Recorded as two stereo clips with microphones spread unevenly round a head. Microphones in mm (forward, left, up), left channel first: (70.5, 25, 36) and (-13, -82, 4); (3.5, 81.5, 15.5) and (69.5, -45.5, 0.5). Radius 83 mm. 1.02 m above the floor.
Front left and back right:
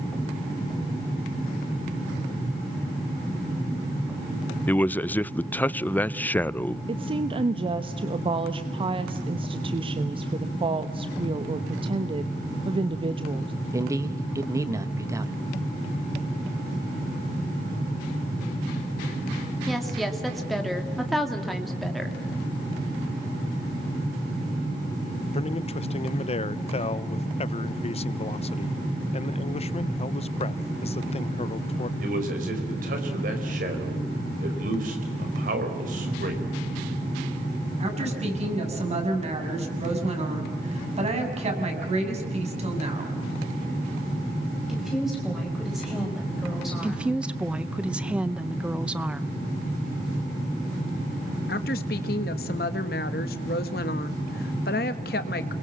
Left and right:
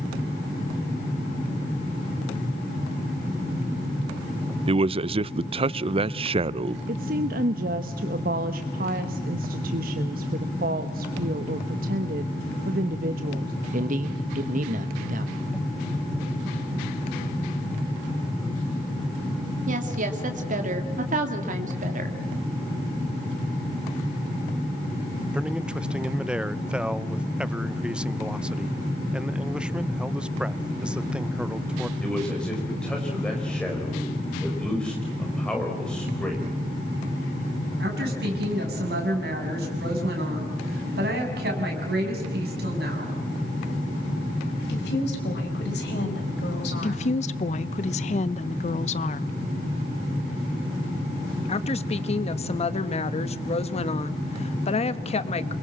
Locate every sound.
4.7 s a man speaking: 35° right, 0.5 m
6.9 s a woman speaking: 85° right, 1.1 m
13.7 s a man speaking: 70° right, 1.7 m
19.7 s a woman speaking: 40° right, 2.5 m
25.3 s a man speaking: 15° left, 0.8 m
32.0 s a man speaking: 155° right, 5 m
37.8 s a woman speaking: 90° right, 6.5 m
44.6 s a woman speaking: 145° left, 5 m
46.8 s a woman speaking: 160° left, 0.7 m
51.5 s a woman speaking: 75° left, 1.6 m